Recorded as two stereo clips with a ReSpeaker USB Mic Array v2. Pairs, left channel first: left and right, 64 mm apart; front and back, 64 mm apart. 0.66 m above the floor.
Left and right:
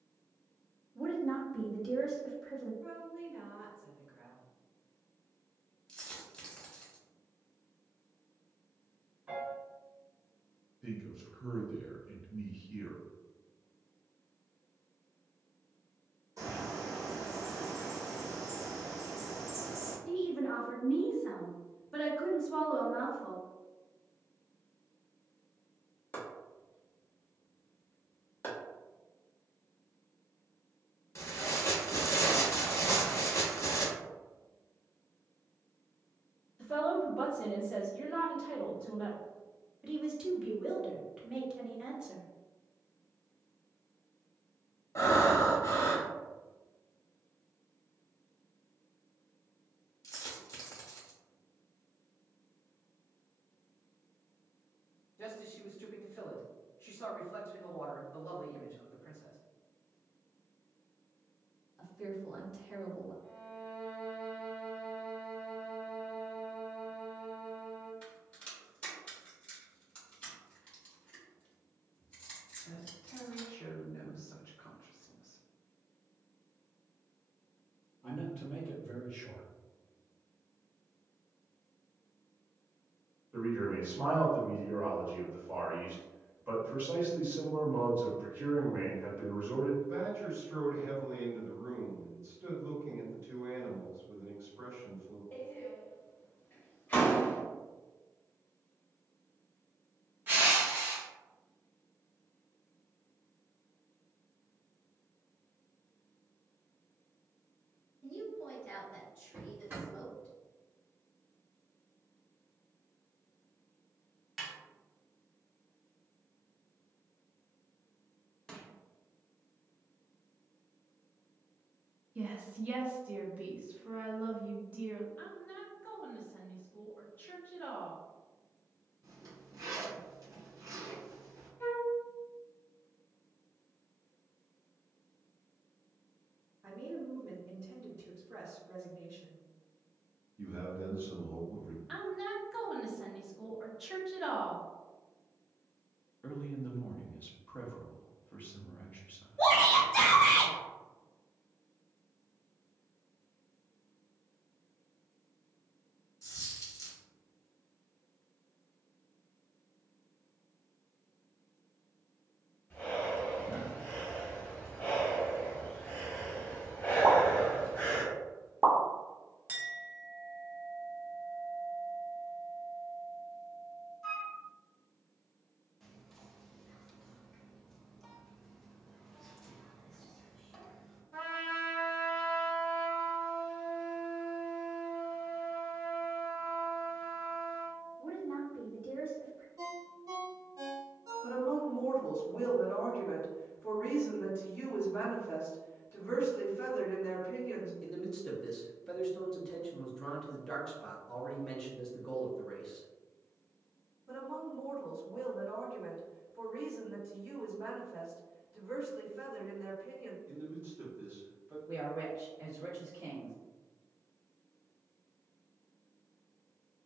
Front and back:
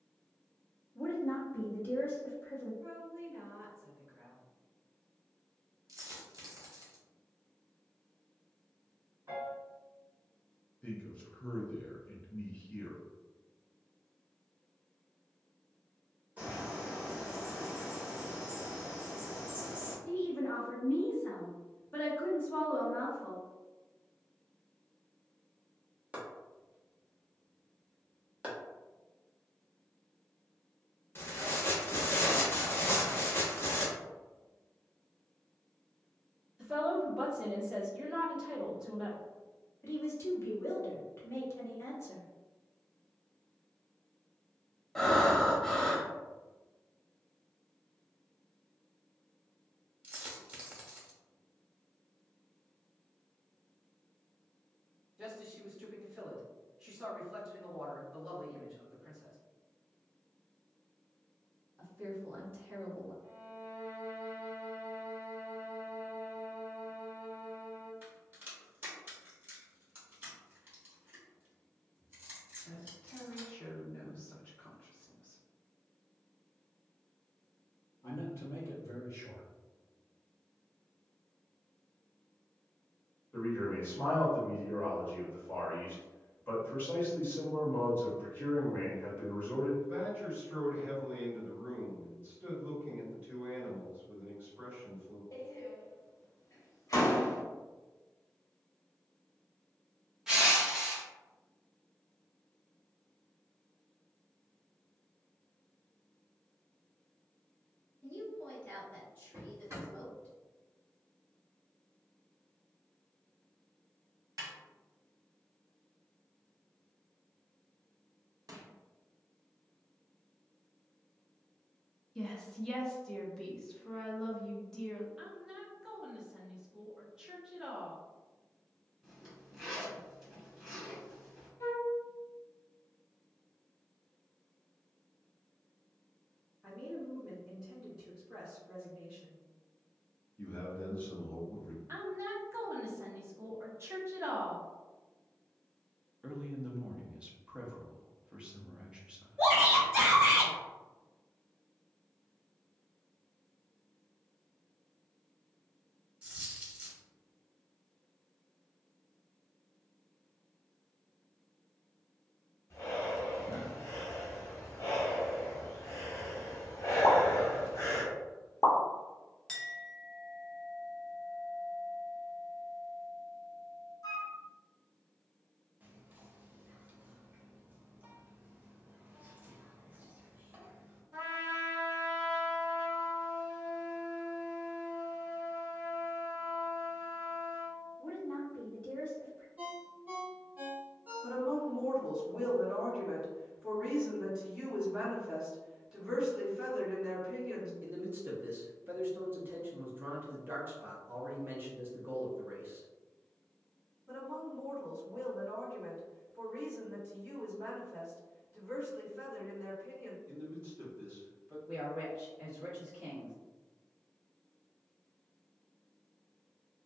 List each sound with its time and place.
0.9 s a woman speaking: 5° right, 0.8 m
2.8 s a woman speaking: 155° right, 1.8 m
5.9 s a dropped coin: 165° left, 0.9 m
9.3 s a piano: 145° right, 1.9 m
10.8 s a man speaking: 15° right, 0.5 m
16.4 s a bird: 115° right, 1.2 m
20.1 s a woman speaking: 20° left, 0.7 m
26.1 s chopping: 120° left, 0.7 m
31.1 s tearing paper: 50° left, 0.7 m
36.6 s a woman speaking: 125° left, 1.1 m
39.8 s a woman speaking: 15° right, 0.8 m
45.0 s breathing: 80° left, 0.6 m
50.0 s a dropped coin: 115° left, 0.9 m
55.2 s a man speaking: 100° left, 1.2 m
61.8 s a woman speaking: 170° right, 1.1 m
63.2 s a violin: 155° left, 1.1 m
68.0 s a crack: 145° left, 1.1 m
72.7 s a woman speaking: 60° left, 0.6 m
78.0 s a man speaking: 10° left, 0.7 m
83.3 s a man speaking: 40° right, 1.2 m
89.8 s a man speaking: 125° right, 1.4 m
95.3 s a door slam: 30° left, 0.8 m
100.3 s crushing: 105° right, 0.9 m
108.0 s a woman speaking: 40° left, 0.8 m
109.3 s a drawer: 140° right, 1.2 m
114.4 s a snare drum: 175° right, 0.8 m
118.5 s crushing: 170° left, 0.6 m
122.2 s a woman speaking: 70° right, 0.6 m
125.2 s a woman speaking: 110° left, 0.7 m
129.0 s a zipper: 95° right, 1.5 m
131.6 s a flute: 40° left, 0.5 m
136.6 s a woman speaking: 100° right, 1.1 m
140.4 s a man speaking: 60° right, 0.6 m
141.9 s a woman speaking: 175° right, 0.8 m
146.2 s a man speaking: 115° left, 0.6 m
149.4 s a shout: 145° left, 1.0 m
156.2 s a dropped coin: 110° left, 1.1 m
162.7 s breathing: 25° left, 0.7 m
167.0 s a pop: 35° right, 0.6 m
169.5 s a clink: 65° right, 0.6 m
174.0 s a flute: 5° left, 0.6 m
175.8 s whispering: 170° left, 0.5 m
181.1 s a trumpet: 135° left, 1.1 m
188.0 s a woman speaking: 60° right, 1.3 m
189.6 s a ringtone: 115° right, 0.6 m
191.2 s a woman speaking: 105° left, 1.4 m
197.8 s a man speaking: 165° left, 0.7 m
204.1 s a woman speaking: 120° right, 1.5 m
210.3 s a man speaking: 140° right, 1.2 m
211.7 s a woman speaking: 105° right, 1.3 m